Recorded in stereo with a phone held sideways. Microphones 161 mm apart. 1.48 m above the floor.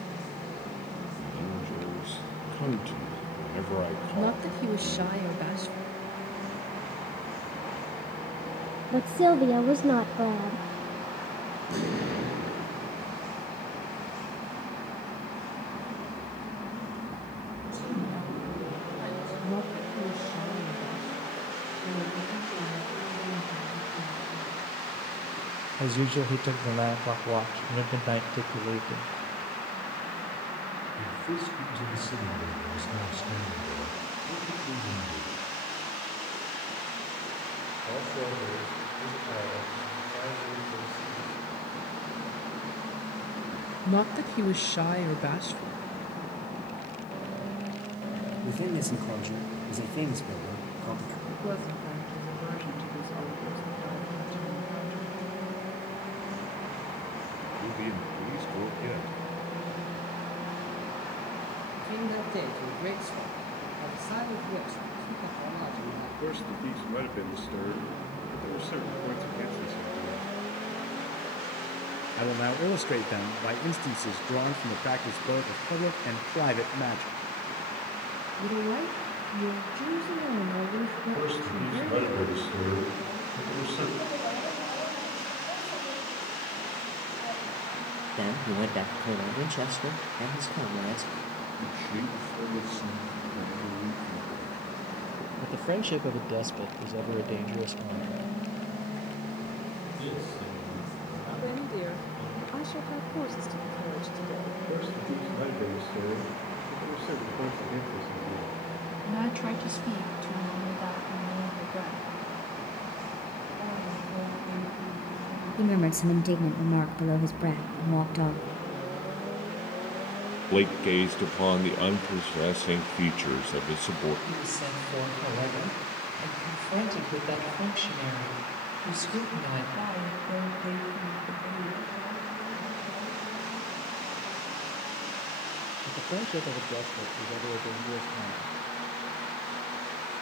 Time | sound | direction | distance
1.2 | a man speaking | 45° left (ahead or behind) | 2.0 m
4.2 | a woman speaking | 65° right (ahead or behind) | 0.7 m
8.9 | a woman speaking | 30° right (ahead or behind) | 0.6 m
11.7 | an explosion | 75° right (ahead or behind) | 5.5 m
17.6 | a woman speaking | 15° right (ahead or behind) | 8.5 m
19.4 | a woman speaking | 20° left (ahead or behind) | 2.0 m
21.8 | a woman speaking | 5° left (ahead or behind) | 6 m
25.8 | a man speaking | 30° right (ahead or behind) | 1.1 m
31.0 | a man speaking | 35° left (ahead or behind) | 4.5 m
37.9 | a man speaking | 15° left (ahead or behind) | 7 m
43.9 | a woman speaking | 80° left | 0.7 m
48.4 | a man speaking | 30° right (ahead or behind) | 2.5 m
51.3 | a woman speaking | 10° right (ahead or behind) | 2.5 m
57.6 | a man speaking | 75° right (ahead or behind) | 1.5 m
61.8 | a man speaking | 70° right (ahead or behind) | 1.6 m
66.2 | a man speaking | 75° left (ahead or behind) | 2.0 m
72.2 | a man speaking | 85° left | 0.8 m
78.4 | a woman speaking | 65° right (ahead or behind) | 1.6 m
81.1 | a man speaking | 40° right (ahead or behind) | 6.5 m
84.0 | a woman speaking | 35° left (ahead or behind) | 10 m
88.2 | a man speaking | 50° right (ahead or behind) | 1.5 m
91.6 | a man speaking | 80° right | 2.5 m
95.4 | a man speaking | 50° right (ahead or behind) | 0.8 m
100.0 | a man speaking | 35° right (ahead or behind) | 8 m
101.4 | a woman speaking | 25° left (ahead or behind) | 0.9 m
104.7 | a man speaking | 85° right | 2 m
109.0 | a woman speaking | 5° right (ahead or behind) | 2.5 m
113.6 | a woman speaking | 35° right (ahead or behind) | 9.5 m
115.6 | a woman speaking | 60° left (ahead or behind) | 1.2 m
120.5 | a man speaking | 45° left (ahead or behind) | 1.2 m
124.3 | a woman speaking | 55° right (ahead or behind) | 6 m
129.8 | a woman speaking | 55° right (ahead or behind) | 3 m
135.9 | a man speaking | 35° left (ahead or behind) | 0.9 m